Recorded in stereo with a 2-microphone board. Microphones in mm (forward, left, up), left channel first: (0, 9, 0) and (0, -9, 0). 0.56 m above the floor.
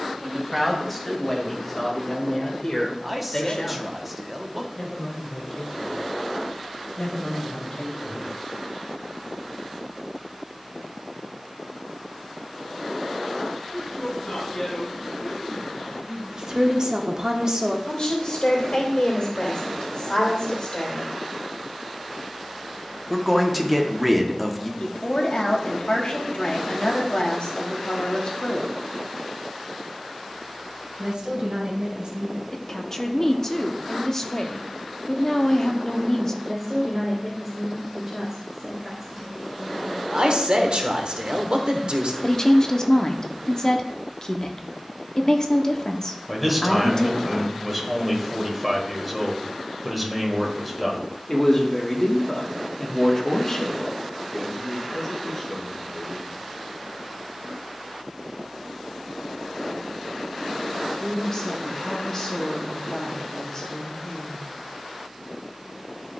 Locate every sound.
0.2 s a man speaking: centre (ahead or behind), 3 m; by 3.9 s 60° left (ahead or behind), 1.7 m
3.0 s a man speaking: 10° right (ahead or behind), 1.1 m
4.8 s a man speaking: 30° left (ahead or behind), 1.9 m
7.0 s a man speaking: 50° left (ahead or behind), 3 m
13.7 s a woman speaking: 50° left (ahead or behind), 4.5 m
16.4 s a woman speaking: 40° right (ahead or behind), 1.2 m
17.9 s a woman speaking: 55° left (ahead or behind), 2.5 m
23.1 s a man speaking: 5° right (ahead or behind), 1.0 m
24.8 s a woman speaking: 70° left (ahead or behind), 2.5 m
31.0 s a woman speaking: 65° right (ahead or behind), 3 m
32.5 s a woman speaking: 20° left (ahead or behind), 0.8 m
36.5 s a woman speaking: 15° right (ahead or behind), 2.5 m
40.1 s a man speaking: 60° right (ahead or behind), 1.3 m
42.2 s a woman speaking: 30° left (ahead or behind), 0.9 m
46.3 s a man speaking: 5° right (ahead or behind), 2.0 m
51.3 s a man speaking: 20° left (ahead or behind), 1.3 m
54.3 s a man speaking: 20° left (ahead or behind), 4 m
60.8 s a woman speaking: 25° left (ahead or behind), 2.5 m